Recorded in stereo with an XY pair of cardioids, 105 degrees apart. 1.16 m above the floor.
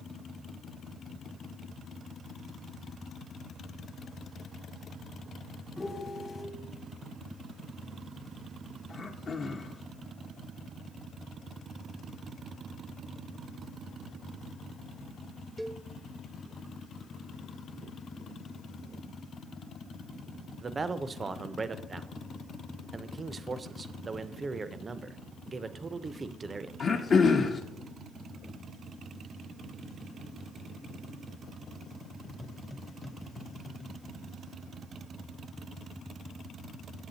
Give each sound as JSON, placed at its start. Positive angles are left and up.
{"t": 5.8, "sound": "a piano", "azimuth_deg": 30, "distance_m": 1.4}
{"t": 8.9, "sound": "throat clearing", "azimuth_deg": 40, "distance_m": 1.0}
{"t": 15.6, "sound": "a cowbell", "azimuth_deg": 0, "distance_m": 0.5}
{"t": 20.6, "sound": "a man speaking", "azimuth_deg": -30, "distance_m": 0.5}
{"t": 26.8, "sound": "throat clearing", "azimuth_deg": 45, "distance_m": 0.9}
{"t": 32.3, "sound": "tapping", "azimuth_deg": 5, "distance_m": 0.8}